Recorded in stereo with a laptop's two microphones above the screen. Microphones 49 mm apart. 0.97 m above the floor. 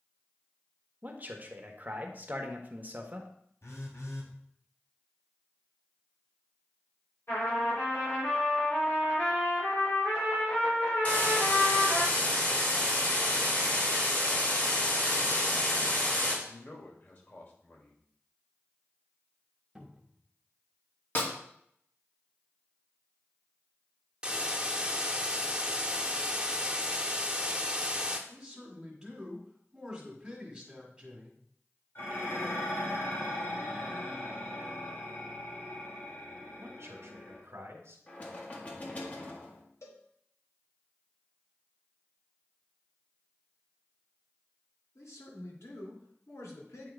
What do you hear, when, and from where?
1.0 s a man speaking: 35° right (ahead or behind), 1.3 m
3.6 s a phone buzzing: 70° left (ahead or behind), 1.6 m
7.3 s a trumpet: 55° left (ahead or behind), 4.5 m
11.1 s a hiss: 40° left (ahead or behind), 2.5 m
16.4 s a man speaking: 45° left (ahead or behind), 3.5 m
19.8 s a cupboard door: 10° right (ahead or behind), 1.1 m
21.1 s a snare drum: 45° left (ahead or behind), 1.5 m
24.2 s a hiss: 20° right (ahead or behind), 1.1 m
28.3 s a man speaking: 10° right (ahead or behind), 1.6 m
31.9 s dishes clattering: 55° left (ahead or behind), 4.5 m
36.6 s a man speaking: 60° right (ahead or behind), 1.5 m
38.1 s knocking: 30° left (ahead or behind), 1.5 m
39.8 s a cowbell: 75° left (ahead or behind), 1.1 m
45.0 s a man speaking: 80° left, 3 m